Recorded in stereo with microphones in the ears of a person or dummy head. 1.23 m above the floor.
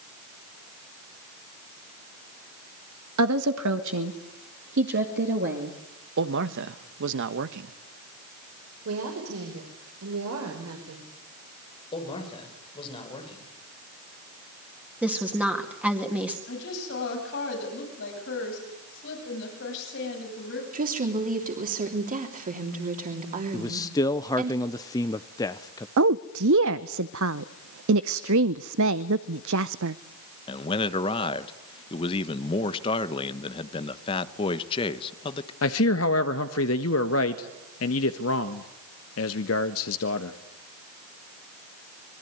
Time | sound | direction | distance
3.2 | a woman speaking | 80° right | 1.5 m
6.2 | a man speaking | 65° right (ahead or behind) | 1.4 m
8.8 | a woman speaking | 85° right | 5 m
11.9 | a man speaking | 30° left (ahead or behind) | 6.5 m
15.0 | a woman speaking | 5° right (ahead or behind) | 2 m
16.5 | a woman speaking | 70° left (ahead or behind) | 8.5 m
20.7 | a woman speaking | 45° right (ahead or behind) | 3 m
23.5 | a man speaking | 20° left (ahead or behind) | 0.5 m
26.0 | a woman speaking | 75° right (ahead or behind) | 0.6 m
30.5 | a man speaking | 30° left (ahead or behind) | 1.3 m
35.6 | a man speaking | 75° left (ahead or behind) | 1.3 m